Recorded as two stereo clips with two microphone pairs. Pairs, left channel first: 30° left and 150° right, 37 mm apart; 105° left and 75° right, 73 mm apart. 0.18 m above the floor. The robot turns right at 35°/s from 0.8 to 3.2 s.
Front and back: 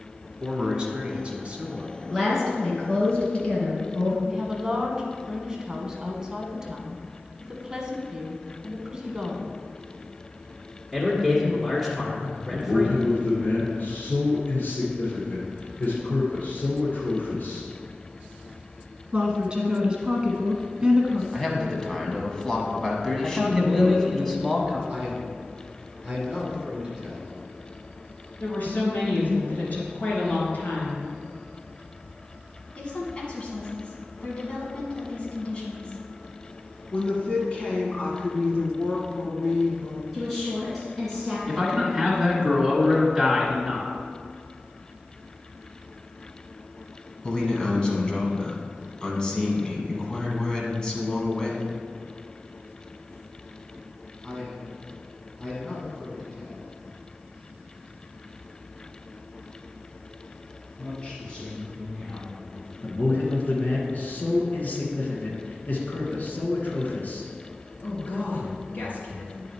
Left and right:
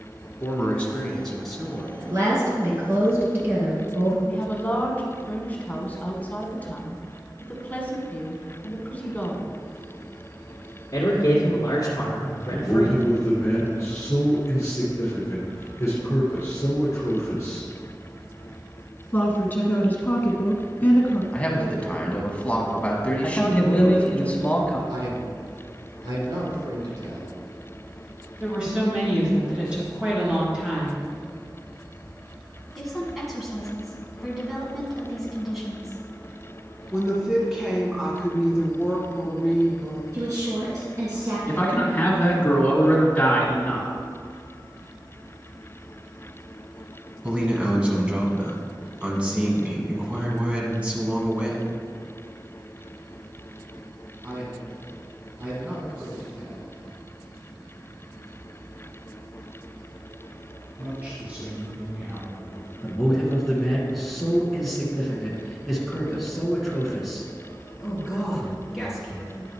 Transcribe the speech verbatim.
or were experiencing similar things. Last, they closed together over. We have a large furnished house outside the town with a pleasant view and a pretty garden. Edward gave him a large farm, rent-free. Working with a man so insignificant, his purpose so atrocious. Lawford took out his pocketbook and a card. I haven't had the time to have a flock of about thirty sheep. I found him living in a small company. I had not from the town. There were so many of them that it took quite a long time. Give some exercises for development of these conditions. When the fit came, I could neither work nor read. He was short and stacked. If I couldn't have that girl, I would rather die than not. Polina Alexandrovna, on seeing me, inquired why I had been so long away. I, I had not heard of that. Much the same thing happened. The motive of the man was so insignificant, his purpose so atrocious. Oh God, gasped Kenneth.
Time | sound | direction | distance
0.4 | a man speaking | 170° left | 1.3 m
2.0 | a woman speaking | 65° right | 2.5 m
4.2 | a woman speaking | 155° left | 1.2 m
10.9 | a man speaking | 115° left | 1.6 m
12.5 | a man speaking | 45° left | 2.0 m
19.1 | a woman speaking | 160° left | 1.4 m
21.3 | a man speaking | 80° left | 1.1 m
23.2 | a man speaking | 105° left | 1.0 m
24.9 | a man speaking | 85° right | 2.5 m
28.4 | a woman speaking | straight ahead | 2.5 m
32.8 | a woman speaking | 15° left | 1.3 m
36.9 | a woman speaking | straight ahead | 2.0 m
40.1 | a woman speaking | 55° right | 2.5 m
41.5 | a man speaking | 100° left | 1.7 m
47.2 | a man speaking | 15° right | 1.3 m
54.2 | a man speaking | 35° right | 1.3 m
60.8 | a man speaking | 20° right | 2 m
62.8 | a man speaking | 15° left | 1.8 m
67.8 | a man speaking | 10° left | 2.5 m